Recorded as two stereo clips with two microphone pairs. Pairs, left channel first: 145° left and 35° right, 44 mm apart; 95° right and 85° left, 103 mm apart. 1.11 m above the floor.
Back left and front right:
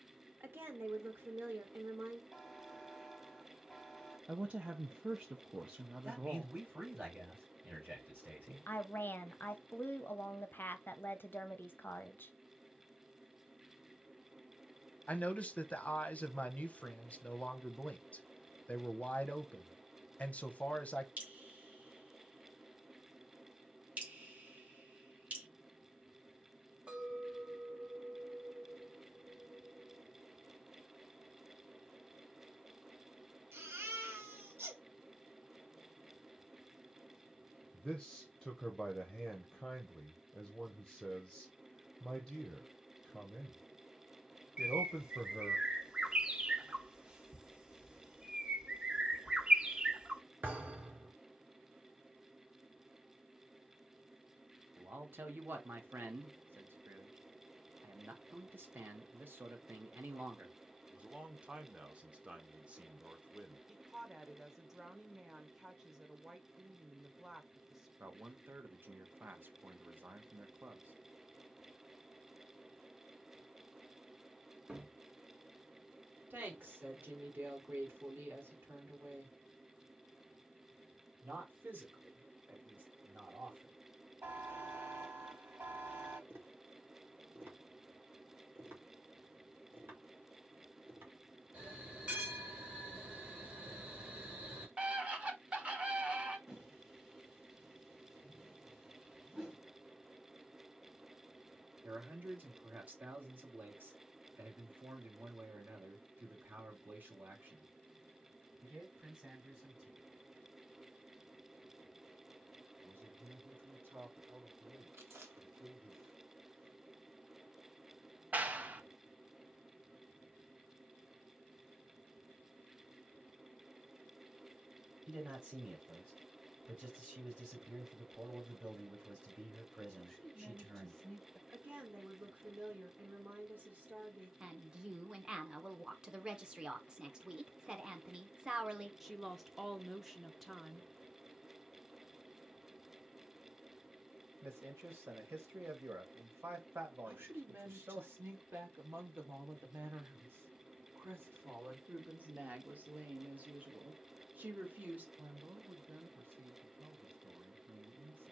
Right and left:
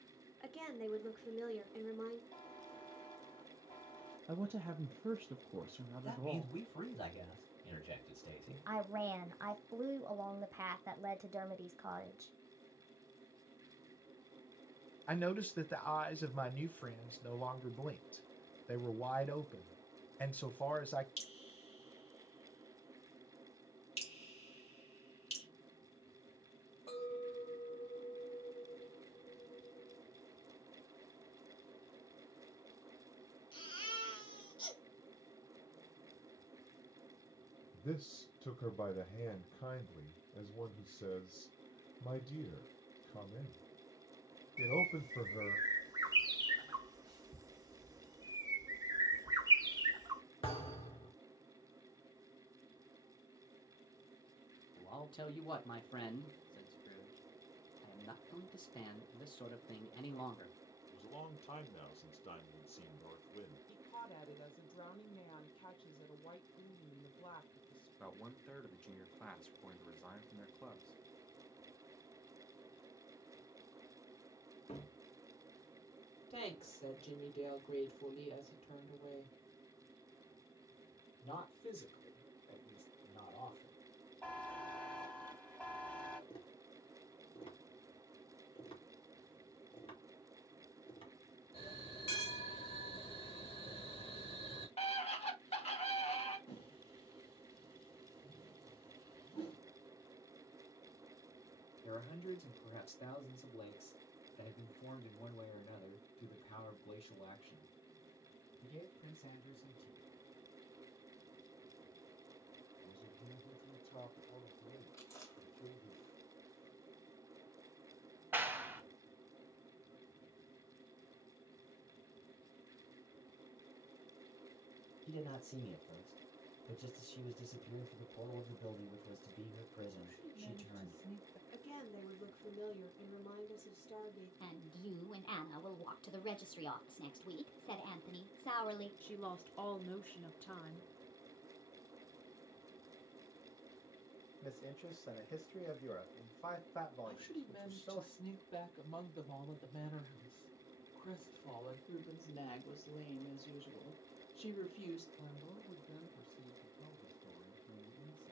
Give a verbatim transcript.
Again, they would look familiar and remind... I want to have him first, of course, or not at all. That means we freeze, I guess, interjected Stacy. I ran. I flew along the path that led to Dermody's cottage. I noticed that the eyes of my new friends no longer blinked. They were wide open, and so far as I... This took her by the hand kindly, as one who says, "My dear, come in." It opened for her. "Well, I'll tell you what, my friend," said Scrooge. "I am not going to stand this sort of thing any longer." It was a long time now since Diamond had seen North Wind. He caught at it as a drowning man catches at a white gleaming in the black of the sea. About one-third of the junior class are going to resign from their clubs. "Thanks," said Jimmie Dale gratefully as he turned away. Not physically, at least not often. There are hundreds and perhaps thousands of lakes that have been formed in one way or another through the power of glacial action. He gave Prince Andrew some tea. Was it he who from the top of the lake unfolded? He did not see me at first, but just as she was disappearing through the portal of the building which was to be her prison, she, she turned. Again, they would look familiar and remind us of Starbase. "And you and Anna will walk to the registry office next week," said Anthony sourly. She lost all notion of time. Miss Interest and a History of Europe in five fat volumes. How should he manage so... to sneak back among them all at the manor house? Crestfallen, Reuben's nag was lame as usual. She refused. Flambeau would then proceed to tell the story from the inside.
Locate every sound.
0.4 s a woman speaking: 10° right, 1.3 m
2.3 s a buzzer: 125° right, 1.2 m
4.3 s a woman speaking: 20° left, 0.5 m
6.0 s a man speaking: 90° right, 3 m
8.7 s a woman speaking: 135° left, 0.7 m
15.1 s a man speaking: 170° right, 0.7 m
21.2 s dripping: 95° right, 1.7 m
26.9 s a clink: 105° right, 1.3 m
33.5 s a baby crying: 65° right, 1.3 m
37.7 s a man speaking: 135° right, 0.8 m
44.6 s a bird: 30° left, 0.8 m
50.4 s a thud: 80° right, 3.5 m
54.8 s a man speaking: 65° right, 1.1 m
60.9 s a man speaking: 100° right, 1.1 m
63.7 s a woman speaking: 120° right, 1.0 m
68.0 s a man speaking: 20° right, 0.9 m
74.7 s a cupboard door: 105° right, 1.0 m
76.3 s a woman speaking: 85° right, 2.5 m
81.2 s a man speaking: 85° right, 2 m
84.2 s a buzzer: 20° right, 1.5 m
86.3 s tapping: 75° right, 2.0 m
91.5 s a bell: 100° right, 1.8 m
94.8 s a scream: 100° right, 1.4 m
96.5 s a whoosh: 115° right, 1.8 m
101.8 s a man speaking: 90° right, 2 m
108.6 s a man speaking: 105° right, 3 m
112.8 s a man speaking: 80° right, 2 m
114.9 s chewing: 40° right, 1.2 m
118.3 s a clap: 15° left, 0.6 m
125.1 s a man speaking: 105° right, 3 m
130.0 s a woman speaking: 145° right, 0.8 m
131.5 s a woman speaking: 90° right, 1.8 m
134.4 s a woman speaking: 105° right, 1.0 m
139.0 s a woman speaking: 125° right, 0.6 m
144.4 s a man speaking: 45° right, 1.6 m
147.1 s a woman speaking: 70° right, 1.7 m
151.9 s a woman speaking: 90° right, 1.4 m
155.2 s a man speaking: 70° right, 0.9 m